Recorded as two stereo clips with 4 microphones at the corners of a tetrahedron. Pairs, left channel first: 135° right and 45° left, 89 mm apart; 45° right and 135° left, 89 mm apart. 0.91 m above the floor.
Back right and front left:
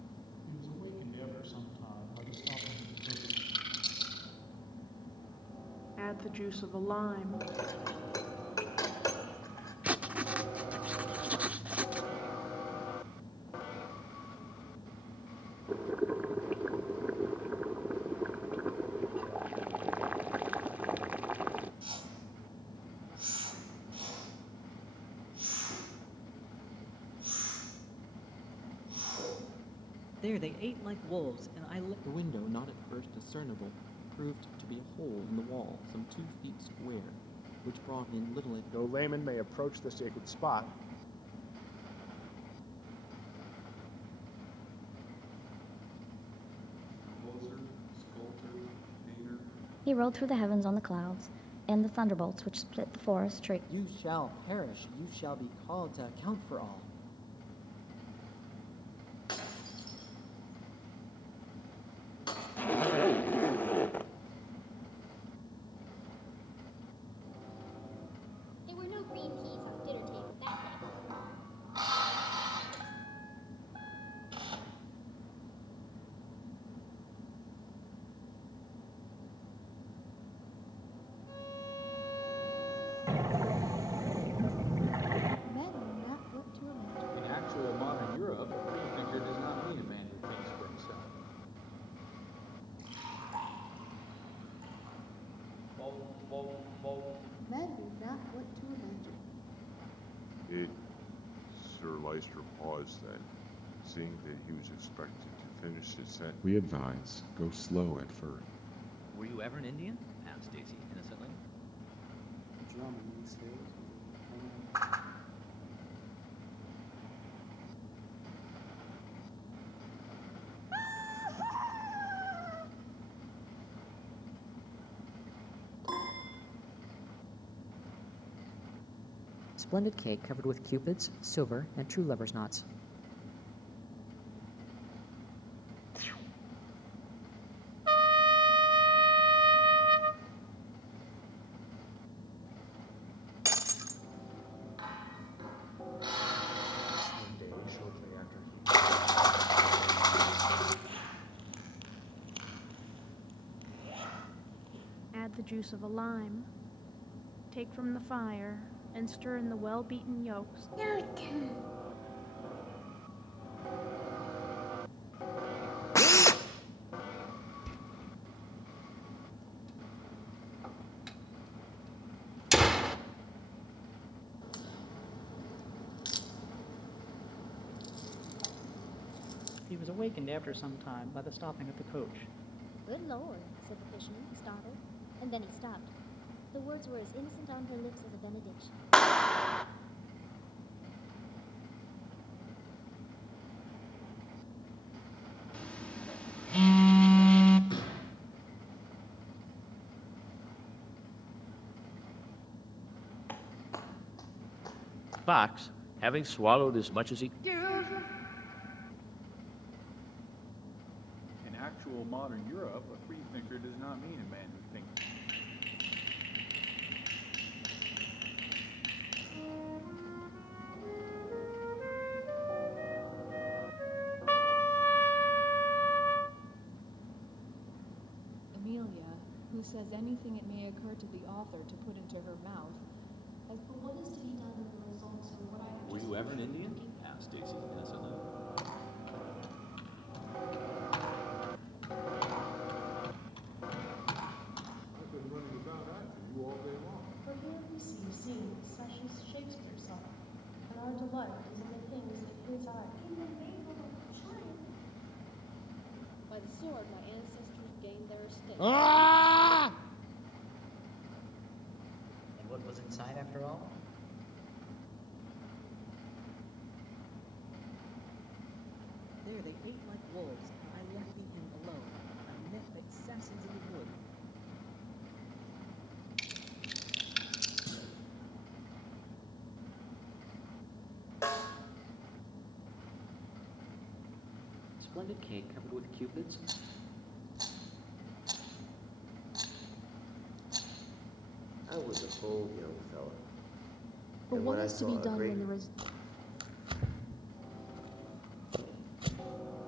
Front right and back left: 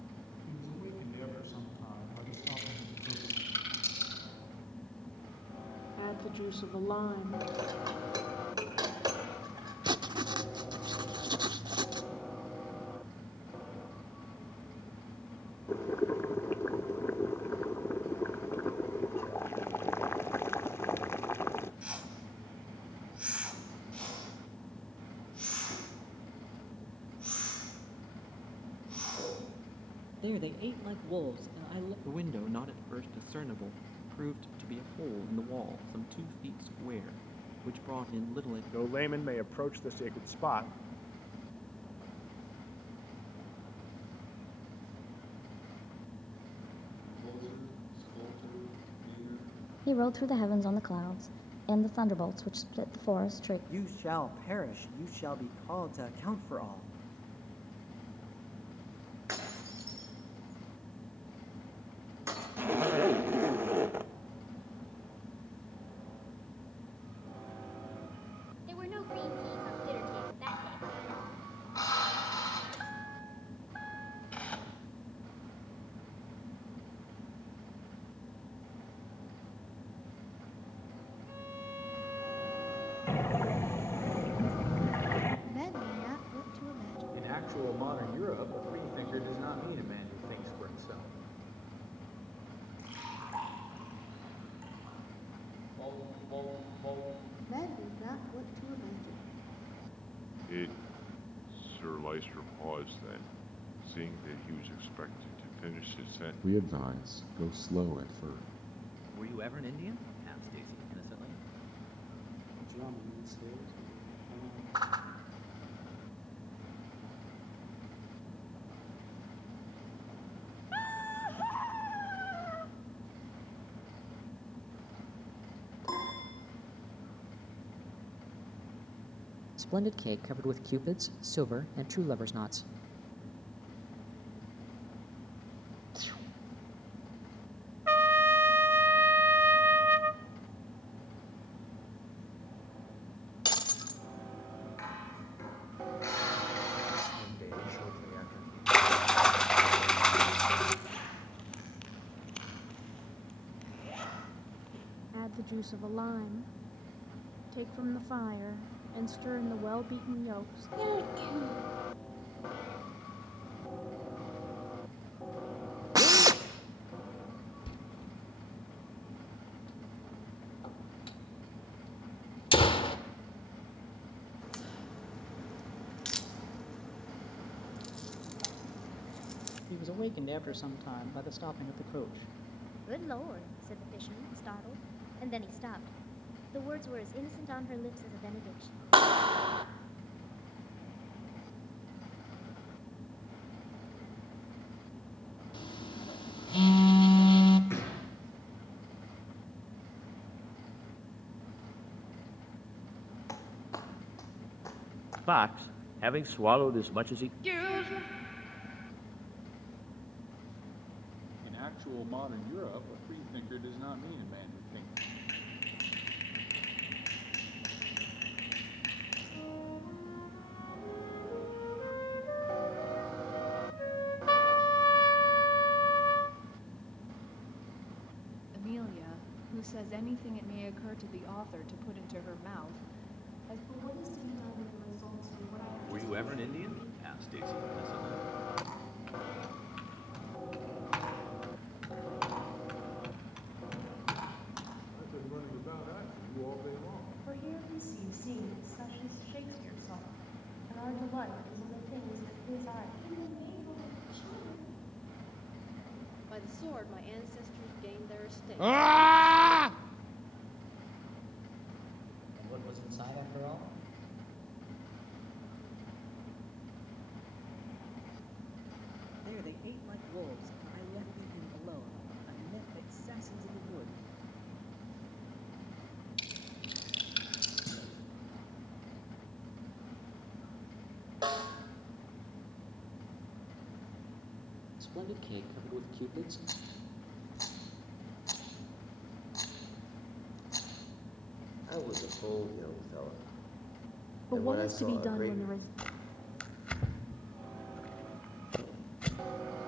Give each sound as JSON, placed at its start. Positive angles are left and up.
{"t": 0.5, "sound": "a man speaking", "azimuth_deg": -95, "distance_m": 7.0}
{"t": 2.2, "sound": "a crack", "azimuth_deg": -100, "distance_m": 8.0}
{"t": 6.0, "sound": "a woman speaking", "azimuth_deg": -55, "distance_m": 1.8}
{"t": 7.4, "sound": "dishes clattering", "azimuth_deg": 175, "distance_m": 3.0}
{"t": 9.8, "sound": "writing", "azimuth_deg": 120, "distance_m": 0.7}
{"t": 15.7, "sound": "boiling", "azimuth_deg": -10, "distance_m": 0.5}
{"t": 21.8, "sound": "a whoosh", "azimuth_deg": 60, "distance_m": 3.0}
{"t": 23.9, "sound": "a whoosh", "azimuth_deg": 35, "distance_m": 9.5}
{"t": 30.2, "sound": "a man speaking", "azimuth_deg": 140, "distance_m": 1.1}
{"t": 32.0, "sound": "a man speaking", "azimuth_deg": -155, "distance_m": 0.8}
{"t": 38.7, "sound": "a man speaking", "azimuth_deg": -105, "distance_m": 0.6}
{"t": 47.0, "sound": "a man speaking", "azimuth_deg": -55, "distance_m": 9.0}
{"t": 49.9, "sound": "a woman speaking", "azimuth_deg": -35, "distance_m": 0.6}
{"t": 53.7, "sound": "a man speaking", "azimuth_deg": -105, "distance_m": 0.9}
{"t": 59.3, "sound": "breaking glass", "azimuth_deg": -165, "distance_m": 5.0}
{"t": 62.6, "sound": "a zipper", "azimuth_deg": 175, "distance_m": 1.0}
{"t": 68.7, "sound": "a woman speaking", "azimuth_deg": -150, "distance_m": 3.5}
{"t": 70.5, "sound": "dishes clattering", "azimuth_deg": 5, "distance_m": 6.5}
{"t": 72.7, "sound": "a chime", "azimuth_deg": 35, "distance_m": 4.5}
{"t": 74.3, "sound": "tearing paper", "azimuth_deg": 30, "distance_m": 2.5}
{"t": 81.3, "sound": "a violin", "azimuth_deg": -170, "distance_m": 1.1}
{"t": 83.1, "sound": "breathing", "azimuth_deg": 5, "distance_m": 1.4}
{"t": 85.5, "sound": "a woman speaking", "azimuth_deg": -130, "distance_m": 2.0}
{"t": 87.1, "sound": "a man speaking", "azimuth_deg": -175, "distance_m": 3.5}
{"t": 92.8, "sound": "a splash", "azimuth_deg": 70, "distance_m": 10.0}
{"t": 95.8, "sound": "singing", "azimuth_deg": -55, "distance_m": 4.0}
{"t": 97.4, "sound": "a woman speaking", "azimuth_deg": -90, "distance_m": 2.5}
{"t": 100.5, "sound": "a man speaking", "azimuth_deg": -105, "distance_m": 0.8}
{"t": 106.4, "sound": "a man speaking", "azimuth_deg": 140, "distance_m": 0.7}
{"t": 109.1, "sound": "a man speaking", "azimuth_deg": 160, "distance_m": 1.0}
{"t": 112.6, "sound": "a man speaking", "azimuth_deg": 95, "distance_m": 2.5}
{"t": 114.7, "sound": "a whoosh", "azimuth_deg": 100, "distance_m": 1.8}
{"t": 120.7, "sound": "laughter", "azimuth_deg": 10, "distance_m": 1.1}
{"t": 125.8, "sound": "a piano", "azimuth_deg": 5, "distance_m": 8.5}
{"t": 129.6, "sound": "a man speaking", "azimuth_deg": 175, "distance_m": 0.6}
{"t": 135.9, "sound": "a gunshot", "azimuth_deg": 160, "distance_m": 1.2}
{"t": 137.9, "sound": "a trumpet", "azimuth_deg": 75, "distance_m": 0.5}
{"t": 143.4, "sound": "breaking glass", "azimuth_deg": -10, "distance_m": 1.2}
{"t": 144.8, "sound": "dishes clattering", "azimuth_deg": 10, "distance_m": 8.5}
{"t": 147.1, "sound": "a man speaking", "azimuth_deg": -100, "distance_m": 4.0}
{"t": 148.7, "sound": "a splash", "azimuth_deg": -125, "distance_m": 1.2}
{"t": 150.8, "sound": "a zipper", "azimuth_deg": 35, "distance_m": 6.0}
{"t": 155.1, "sound": "a woman speaking", "azimuth_deg": 125, "distance_m": 0.6}
{"t": 160.8, "sound": "a child speaking", "azimuth_deg": 135, "distance_m": 1.7}
{"t": 165.9, "sound": "a drill", "azimuth_deg": 175, "distance_m": 1.0}
{"t": 167.7, "sound": "a door slam", "azimuth_deg": -40, "distance_m": 1.6}
{"t": 174.4, "sound": "a crack", "azimuth_deg": -125, "distance_m": 1.3}
{"t": 179.7, "sound": "a man speaking", "azimuth_deg": -65, "distance_m": 1.4}
{"t": 182.9, "sound": "a woman speaking", "azimuth_deg": -120, "distance_m": 1.1}
{"t": 188.9, "sound": "a clap", "azimuth_deg": 145, "distance_m": 1.4}
{"t": 195.5, "sound": "a phone buzzing", "azimuth_deg": -60, "distance_m": 1.7}
{"t": 197.7, "sound": "a gunshot", "azimuth_deg": -105, "distance_m": 7.5}
{"t": 203.3, "sound": "footsteps", "azimuth_deg": -75, "distance_m": 1.2}
{"t": 205.3, "sound": "a man speaking", "azimuth_deg": 135, "distance_m": 0.5}
{"t": 207.4, "sound": "singing", "azimuth_deg": -130, "distance_m": 1.0}
{"t": 211.4, "sound": "a man speaking", "azimuth_deg": 165, "distance_m": 1.9}
{"t": 215.0, "sound": "a clap", "azimuth_deg": 10, "distance_m": 6.0}
{"t": 219.3, "sound": "a flute", "azimuth_deg": -15, "distance_m": 4.0}
{"t": 224.3, "sound": "a trumpet", "azimuth_deg": -70, "distance_m": 1.2}
{"t": 228.5, "sound": "a woman speaking", "azimuth_deg": 35, "distance_m": 1.4}
{"t": 233.7, "sound": "a woman speaking", "azimuth_deg": 15, "distance_m": 8.0}
{"t": 235.8, "sound": "a man speaking", "azimuth_deg": -150, "distance_m": 2.5}
{"t": 238.6, "sound": "typing on a keyboard", "azimuth_deg": -145, "distance_m": 8.0}
{"t": 244.9, "sound": "a man speaking", "azimuth_deg": 5, "distance_m": 3.5}
{"t": 247.3, "sound": "a woman speaking", "azimuth_deg": -110, "distance_m": 6.0}
{"t": 253.0, "sound": "a woman speaking", "azimuth_deg": -65, "distance_m": 8.5}
{"t": 256.3, "sound": "a woman speaking", "azimuth_deg": -125, "distance_m": 2.5}
{"t": 258.6, "sound": "a scream", "azimuth_deg": -150, "distance_m": 0.8}
{"t": 262.4, "sound": "a man speaking", "azimuth_deg": 130, "distance_m": 5.0}
{"t": 269.2, "sound": "a man speaking", "azimuth_deg": 90, "distance_m": 1.8}
{"t": 276.2, "sound": "a crack", "azimuth_deg": -50, "distance_m": 3.0}
{"t": 277.7, "sound": "a clunk", "azimuth_deg": -90, "distance_m": 3.0}
{"t": 281.2, "sound": "a snare drum", "azimuth_deg": 165, "distance_m": 4.0}
{"t": 284.8, "sound": "a man speaking", "azimuth_deg": 115, "distance_m": 2.5}
{"t": 286.5, "sound": "a rattle", "azimuth_deg": 5, "distance_m": 3.5}
{"t": 291.7, "sound": "a man speaking", "azimuth_deg": -5, "distance_m": 3.0}
{"t": 294.3, "sound": "a woman speaking", "azimuth_deg": -105, "distance_m": 1.3}
{"t": 295.8, "sound": "tearing paper", "azimuth_deg": 35, "distance_m": 1.9}